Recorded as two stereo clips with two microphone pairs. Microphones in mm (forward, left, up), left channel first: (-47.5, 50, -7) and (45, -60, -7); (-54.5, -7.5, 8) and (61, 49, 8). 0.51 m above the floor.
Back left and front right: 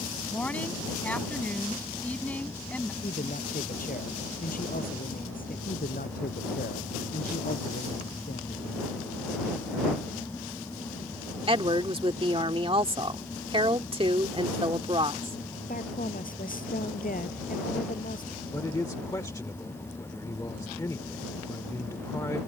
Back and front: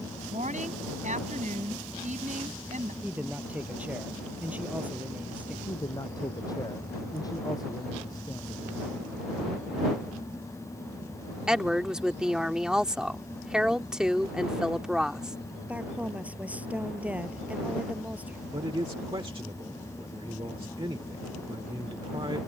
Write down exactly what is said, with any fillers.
Morning, afternoon, evening, and night. He did not take a chair, and she also remained standing. He did not take a chair, and she also remained standing. Edward was with the army also. Harold, too, and Philip Ross. Barcomas was stone dead, and all the most... But it is questionable whether he lost anything by being deprived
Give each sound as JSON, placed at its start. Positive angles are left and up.
{"t": 0.3, "sound": "a woman speaking", "azimuth_deg": 50}
{"t": 3.0, "sound": "a man speaking", "azimuth_deg": 105}
{"t": 5.7, "sound": "a man speaking", "azimuth_deg": 145}
{"t": 11.5, "sound": "a woman speaking", "azimuth_deg": -55}
{"t": 15.7, "sound": "a woman speaking", "azimuth_deg": 105}
{"t": 18.5, "sound": "a man speaking", "azimuth_deg": 65}